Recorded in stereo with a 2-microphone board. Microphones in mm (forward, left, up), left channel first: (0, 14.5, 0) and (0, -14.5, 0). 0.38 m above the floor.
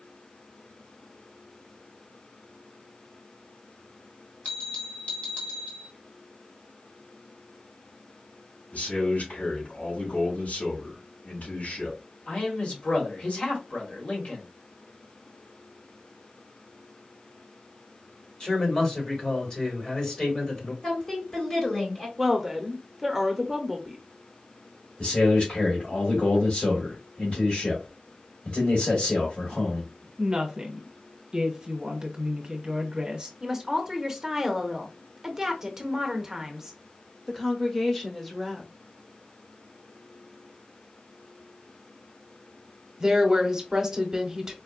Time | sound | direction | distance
4.5 | a bell | 50° left (ahead or behind) | 1.3 m
8.7 | a man speaking | 65° left (ahead or behind) | 2 m
12.3 | a man speaking | 50° left (ahead or behind) | 1.2 m
18.4 | a man speaking | 30° left (ahead or behind) | 1.9 m
20.8 | a woman speaking | 25° left (ahead or behind) | 1.6 m
22.2 | a woman speaking | 5° right (ahead or behind) | 0.9 m
25.0 | a man speaking | 50° left (ahead or behind) | 2 m
30.2 | a woman speaking | 30° right (ahead or behind) | 1.0 m
33.4 | a woman speaking | 20° right (ahead or behind) | 0.8 m
37.3 | a woman speaking | 10° left (ahead or behind) | 0.9 m
43.0 | a woman speaking | 20° right (ahead or behind) | 0.9 m